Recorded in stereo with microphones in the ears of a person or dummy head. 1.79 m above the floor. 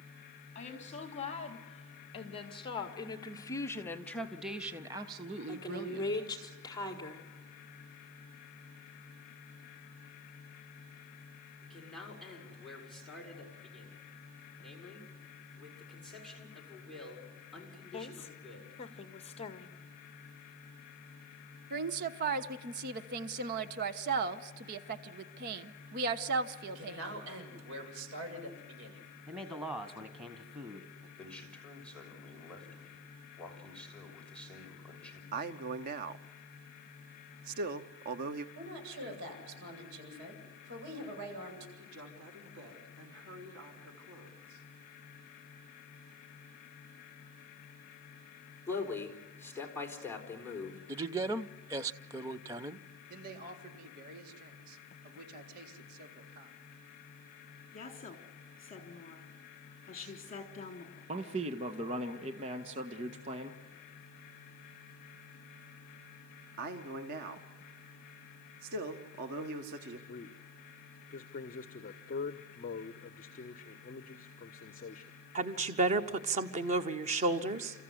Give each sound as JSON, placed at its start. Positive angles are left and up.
{"t": 0.6, "sound": "a woman speaking", "side_deg": 40, "distance_m": 4.0}
{"t": 5.5, "sound": "a woman speaking", "side_deg": 25, "distance_m": 4.0}
{"t": 11.6, "sound": "a man speaking", "side_deg": 5, "distance_m": 6.5}
{"t": 17.9, "sound": "a woman speaking", "side_deg": 35, "distance_m": 1.8}
{"t": 21.7, "sound": "a woman speaking", "side_deg": -50, "distance_m": 1.0}
{"t": 26.7, "sound": "a man speaking", "side_deg": -70, "distance_m": 6.5}
{"t": 29.3, "sound": "a man speaking", "side_deg": -25, "distance_m": 1.4}
{"t": 31.2, "sound": "a man speaking", "side_deg": 10, "distance_m": 6.0}
{"t": 35.3, "sound": "a man speaking", "side_deg": -55, "distance_m": 0.9}
{"t": 38.5, "sound": "a woman speaking", "side_deg": -60, "distance_m": 8.5}
{"t": 41.8, "sound": "a woman speaking", "side_deg": -80, "distance_m": 5.0}
{"t": 48.7, "sound": "a man speaking", "side_deg": 15, "distance_m": 4.5}
{"t": 50.9, "sound": "a man speaking", "side_deg": -15, "distance_m": 0.7}
{"t": 53.1, "sound": "a man speaking", "side_deg": -50, "distance_m": 3.5}
{"t": 57.7, "sound": "a woman speaking", "side_deg": 45, "distance_m": 3.5}
{"t": 61.1, "sound": "a man speaking", "side_deg": -35, "distance_m": 1.5}
{"t": 66.6, "sound": "a man speaking", "side_deg": -60, "distance_m": 1.4}
{"t": 70.1, "sound": "a man speaking", "side_deg": 45, "distance_m": 1.1}
{"t": 75.3, "sound": "a woman speaking", "side_deg": -45, "distance_m": 1.1}